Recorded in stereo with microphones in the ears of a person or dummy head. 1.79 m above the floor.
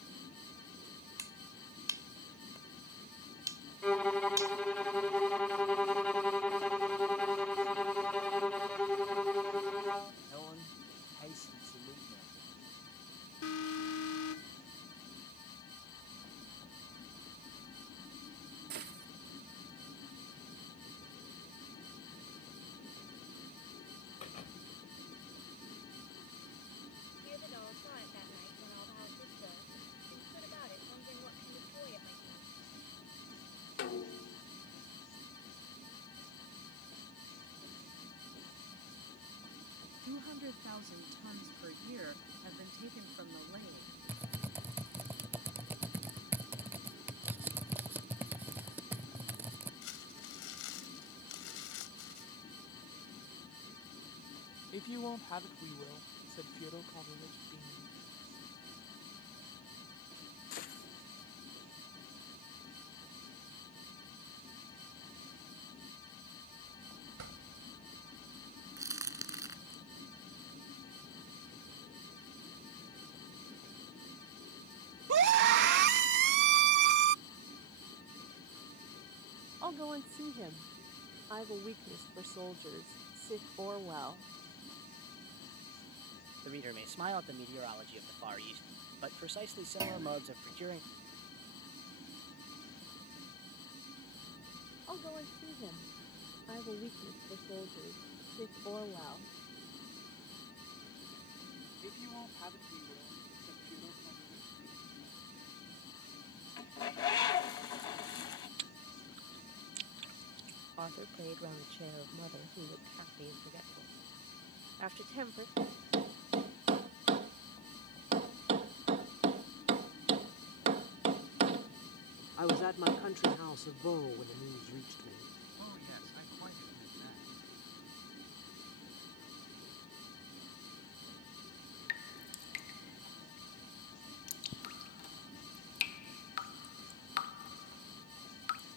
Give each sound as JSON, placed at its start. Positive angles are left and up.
{"t": 1.2, "sound": "a finger snap", "side_deg": -15}
{"t": 3.8, "sound": "a violin", "side_deg": 0}
{"t": 10.3, "sound": "a man speaking", "side_deg": 15}
{"t": 13.4, "sound": "an alarm", "side_deg": 85}
{"t": 18.7, "sound": "a gunshot", "side_deg": -45}
{"t": 24.2, "sound": "a thud", "side_deg": 40}
{"t": 27.2, "sound": "a woman speaking", "side_deg": 45}
{"t": 33.8, "sound": "a snare drum", "side_deg": 40}
{"t": 40.0, "sound": "a woman speaking", "side_deg": -60}
{"t": 44.1, "sound": "typing on a keyboard", "side_deg": -15}
{"t": 49.8, "sound": "crumpling", "side_deg": 70}
{"t": 54.7, "sound": "a woman speaking", "side_deg": 25}
{"t": 60.5, "sound": "a gunshot", "side_deg": 45}
{"t": 67.2, "sound": "a thud", "side_deg": -65}
{"t": 68.8, "sound": "a crack", "side_deg": -15}
{"t": 75.1, "sound": "a scream", "side_deg": -55}
{"t": 79.6, "sound": "a woman speaking", "side_deg": -20}
{"t": 86.5, "sound": "a man speaking", "side_deg": -35}
{"t": 89.8, "sound": "a clunk", "side_deg": -20}
{"t": 94.9, "sound": "a woman speaking", "side_deg": 15}
{"t": 101.8, "sound": "a woman speaking", "side_deg": 15}
{"t": 106.6, "sound": "a bird", "side_deg": 20}
{"t": 108.6, "sound": "chewing", "side_deg": -25}
{"t": 110.8, "sound": "a woman speaking", "side_deg": -35}
{"t": 115.6, "sound": "a thud", "side_deg": -30}
{"t": 122.4, "sound": "a woman speaking", "side_deg": 70}
{"t": 125.6, "sound": "a man speaking", "side_deg": -80}
{"t": 131.9, "sound": "dripping", "side_deg": 40}